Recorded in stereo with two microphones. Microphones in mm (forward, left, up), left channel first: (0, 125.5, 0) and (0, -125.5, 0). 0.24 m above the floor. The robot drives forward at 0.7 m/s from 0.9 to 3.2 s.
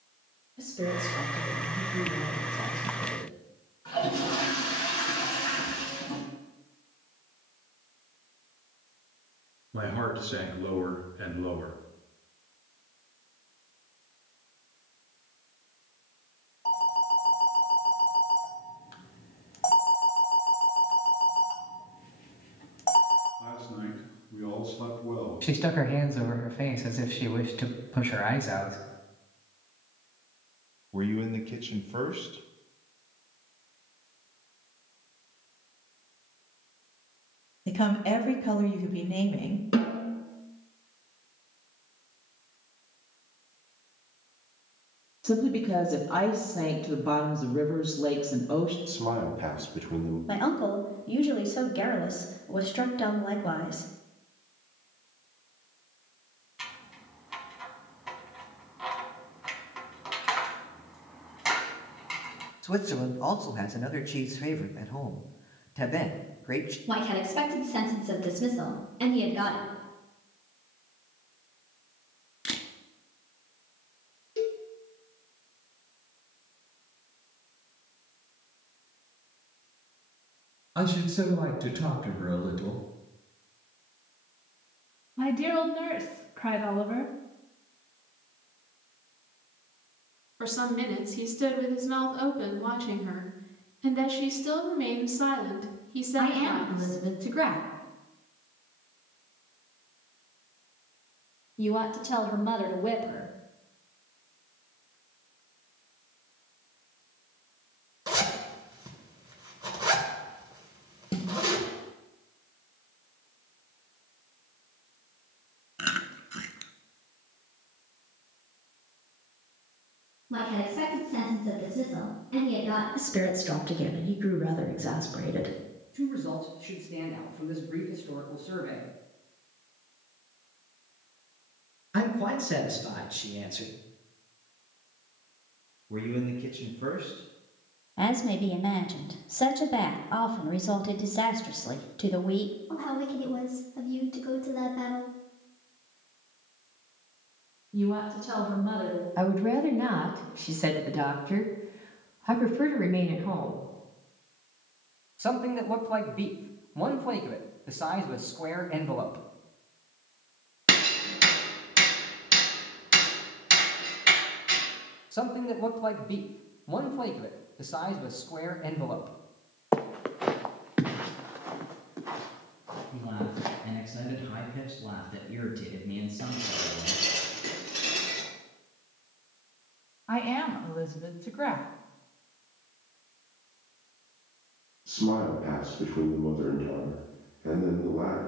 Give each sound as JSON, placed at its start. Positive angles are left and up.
{"t": 0.6, "sound": "a woman speaking", "side_deg": -20, "distance_m": 4.5}
{"t": 3.9, "sound": "a toilet flushing", "side_deg": 20, "distance_m": 3.5}
{"t": 9.7, "sound": "a man speaking", "side_deg": -55, "distance_m": 2.0}
{"t": 16.6, "sound": "a phone ringing", "side_deg": 40, "distance_m": 1.1}
{"t": 23.4, "sound": "a man speaking", "side_deg": 20, "distance_m": 4.5}
{"t": 25.4, "sound": "a man speaking", "side_deg": 10, "distance_m": 1.4}
{"t": 30.9, "sound": "a man speaking", "side_deg": -25, "distance_m": 1.0}
{"t": 37.7, "sound": "a woman speaking", "side_deg": 30, "distance_m": 1.1}
{"t": 39.7, "sound": "a snare drum", "side_deg": 60, "distance_m": 2.5}
{"t": 45.2, "sound": "a woman speaking", "side_deg": -5, "distance_m": 2.0}
{"t": 48.9, "sound": "a man speaking", "side_deg": -25, "distance_m": 1.8}
{"t": 50.3, "sound": "a woman speaking", "side_deg": 20, "distance_m": 1.4}
{"t": 56.6, "sound": "scissors", "side_deg": 0, "distance_m": 1.3}
{"t": 62.6, "sound": "a man speaking", "side_deg": 10, "distance_m": 1.1}
{"t": 66.9, "sound": "a woman speaking", "side_deg": -25, "distance_m": 4.5}
{"t": 72.5, "sound": "a camera shutter", "side_deg": 60, "distance_m": 1.0}
{"t": 74.4, "sound": "a cowbell", "side_deg": 60, "distance_m": 1.9}
{"t": 80.8, "sound": "a man speaking", "side_deg": -15, "distance_m": 2.5}
{"t": 85.2, "sound": "a woman speaking", "side_deg": 0, "distance_m": 2.0}
{"t": 90.4, "sound": "a woman speaking", "side_deg": -55, "distance_m": 1.7}
{"t": 96.2, "sound": "a woman speaking", "side_deg": -55, "distance_m": 2.5}
{"t": 101.6, "sound": "a woman speaking", "side_deg": 30, "distance_m": 1.9}
{"t": 108.1, "sound": "a zipper", "side_deg": -15, "distance_m": 2.5}
{"t": 111.1, "sound": "a snare drum", "side_deg": 20, "distance_m": 1.4}
{"t": 115.8, "sound": "chewing", "side_deg": -70, "distance_m": 0.5}
{"t": 120.3, "sound": "a woman speaking", "side_deg": -70, "distance_m": 5.5}
{"t": 123.0, "sound": "a woman speaking", "side_deg": -10, "distance_m": 2.5}
{"t": 125.9, "sound": "a man speaking", "side_deg": -55, "distance_m": 4.5}
{"t": 131.9, "sound": "a man speaking", "side_deg": -55, "distance_m": 3.5}
{"t": 135.9, "sound": "a man speaking", "side_deg": -35, "distance_m": 1.6}
{"t": 138.0, "sound": "a woman speaking", "side_deg": 20, "distance_m": 1.0}
{"t": 142.7, "sound": "a woman speaking", "side_deg": 15, "distance_m": 2.0}
{"t": 147.7, "sound": "a woman speaking", "side_deg": -10, "distance_m": 3.0}
{"t": 149.2, "sound": "a woman speaking", "side_deg": -10, "distance_m": 1.9}
{"t": 155.2, "sound": "a man speaking", "side_deg": -10, "distance_m": 1.3}
{"t": 160.7, "sound": "hammering", "side_deg": -50, "distance_m": 0.9}
{"t": 165.1, "sound": "a man speaking", "side_deg": 20, "distance_m": 1.0}
{"t": 169.7, "sound": "footsteps", "side_deg": 10, "distance_m": 0.7}
{"t": 172.9, "sound": "a man speaking", "side_deg": -35, "distance_m": 1.9}
{"t": 176.2, "sound": "dishes clattering", "side_deg": -80, "distance_m": 3.0}
{"t": 180.1, "sound": "a woman speaking", "side_deg": 10, "distance_m": 1.2}
{"t": 184.9, "sound": "a man speaking", "side_deg": -55, "distance_m": 4.5}